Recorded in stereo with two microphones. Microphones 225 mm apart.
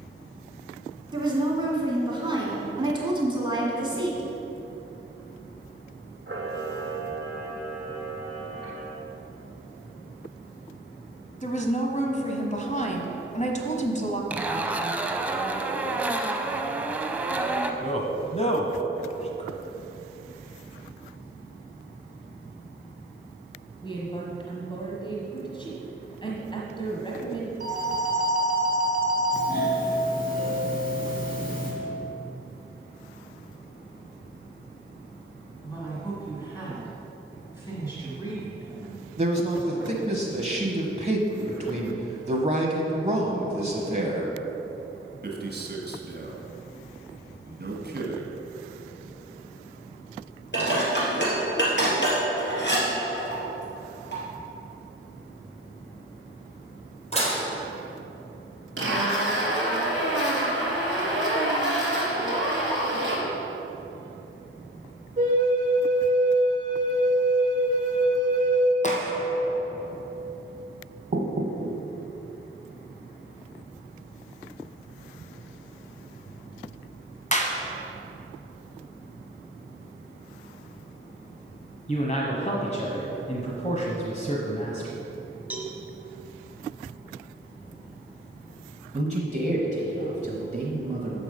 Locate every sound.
1.1 s a woman speaking: 20° right (ahead or behind), 1.9 m
6.3 s a camera shutter: 50° right (ahead or behind), 3.5 m
11.4 s a woman speaking: 35° left (ahead or behind), 1.2 m
14.3 s a zipper: 5° right (ahead or behind), 0.6 m
17.8 s a man speaking: 30° left (ahead or behind), 1.0 m
23.8 s a woman speaking: 25° left (ahead or behind), 1.1 m
27.6 s a phone ringing: 45° right (ahead or behind), 1.3 m
29.3 s a doorbell: 40° left (ahead or behind), 1.8 m
35.6 s a woman speaking: 20° left (ahead or behind), 1.9 m
39.2 s a man speaking: 30° right (ahead or behind), 1.2 m
45.2 s a man speaking: 45° right (ahead or behind), 1.5 m
50.5 s dishes clattering: 55° left (ahead or behind), 3 m
57.1 s dishes clattering: 30° left (ahead or behind), 3.5 m
58.8 s a zipper: 55° right (ahead or behind), 3 m
65.2 s a flute: 35° right (ahead or behind), 1.6 m
68.8 s a crack: 35° left (ahead or behind), 1.3 m
71.1 s knocking: 40° right (ahead or behind), 1.0 m
77.3 s a clap: 35° left (ahead or behind), 1.0 m
81.9 s a man speaking: 30° left (ahead or behind), 1.1 m
85.5 s a cowbell: 5° right (ahead or behind), 1.3 m
88.9 s a man speaking: 30° right (ahead or behind), 1.2 m